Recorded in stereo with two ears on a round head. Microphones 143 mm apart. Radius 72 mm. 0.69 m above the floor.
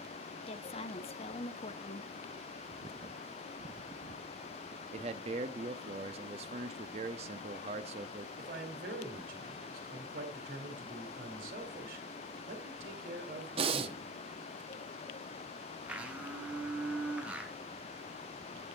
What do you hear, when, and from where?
0.5 s a woman speaking: 40° left (ahead or behind), 0.8 m
4.9 s a man speaking: 40° right (ahead or behind), 0.8 m
8.4 s a man speaking: 50° right (ahead or behind), 3 m
13.6 s breathing: 35° right (ahead or behind), 1.0 m
15.9 s a blender: 5° right (ahead or behind), 1.8 m